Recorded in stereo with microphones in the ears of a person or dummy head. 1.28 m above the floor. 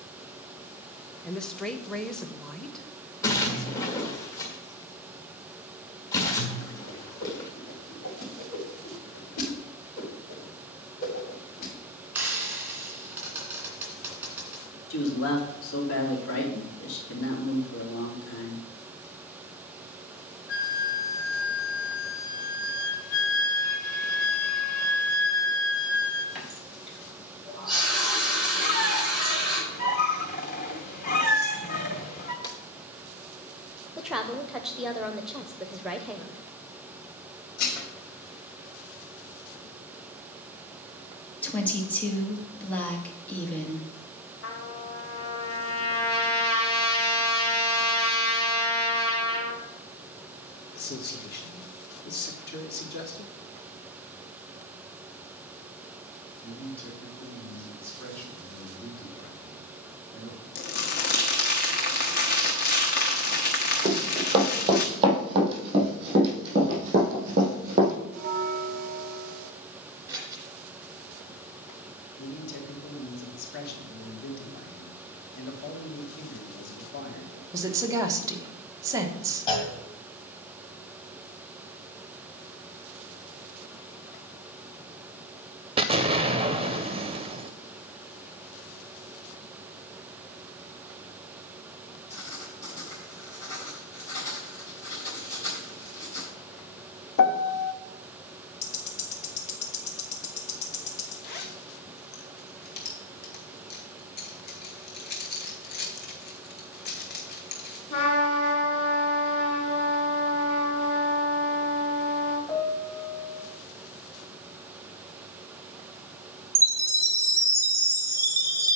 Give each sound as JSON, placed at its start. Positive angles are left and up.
{"t": 1.2, "sound": "a woman speaking", "side_deg": 5, "distance_m": 0.6}
{"t": 3.2, "sound": "a splash", "side_deg": 15, "distance_m": 1.7}
{"t": 6.9, "sound": "a whoosh", "side_deg": 50, "distance_m": 3.0}
{"t": 12.2, "sound": "frying", "side_deg": -15, "distance_m": 2.5}
{"t": 14.9, "sound": "a man speaking", "side_deg": 70, "distance_m": 3.0}
{"t": 20.5, "sound": "a flute", "side_deg": 50, "distance_m": 1.5}
{"t": 26.4, "sound": "a running tap", "side_deg": -5, "distance_m": 4.0}
{"t": 28.6, "sound": "a squeak", "side_deg": 50, "distance_m": 1.4}
{"t": 32.4, "sound": "a drawer", "side_deg": 25, "distance_m": 0.9}
{"t": 34.0, "sound": "a woman speaking", "side_deg": 0, "distance_m": 0.6}
{"t": 37.6, "sound": "dishes clattering", "side_deg": 55, "distance_m": 3.0}
{"t": 41.4, "sound": "a woman speaking", "side_deg": 5, "distance_m": 1.7}
{"t": 44.4, "sound": "a trumpet", "side_deg": 75, "distance_m": 2.0}
{"t": 50.8, "sound": "a man speaking", "side_deg": 55, "distance_m": 1.4}
{"t": 56.4, "sound": "a man speaking", "side_deg": 10, "distance_m": 4.0}
{"t": 60.5, "sound": "crumpling", "side_deg": 55, "distance_m": 1.0}
{"t": 63.9, "sound": "running footsteps", "side_deg": -20, "distance_m": 2.5}
{"t": 68.1, "sound": "a bell", "side_deg": -50, "distance_m": 0.9}
{"t": 70.1, "sound": "scissors", "side_deg": -20, "distance_m": 3.0}
{"t": 72.2, "sound": "a man speaking", "side_deg": 55, "distance_m": 2.5}
{"t": 77.5, "sound": "a woman speaking", "side_deg": -20, "distance_m": 1.2}
{"t": 79.5, "sound": "a clunk", "side_deg": 25, "distance_m": 2.5}
{"t": 85.8, "sound": "an explosion", "side_deg": -25, "distance_m": 0.5}
{"t": 92.1, "sound": "writing", "side_deg": 15, "distance_m": 3.5}
{"t": 97.2, "sound": "a piano", "side_deg": 70, "distance_m": 0.6}
{"t": 98.6, "sound": "ticking", "side_deg": 35, "distance_m": 1.3}
{"t": 101.2, "sound": "a zipper", "side_deg": 50, "distance_m": 1.2}
{"t": 107.9, "sound": "a trumpet", "side_deg": 35, "distance_m": 3.5}
{"t": 112.5, "sound": "a piano", "side_deg": 0, "distance_m": 3.5}
{"t": 116.5, "sound": "a chime", "side_deg": -20, "distance_m": 1.1}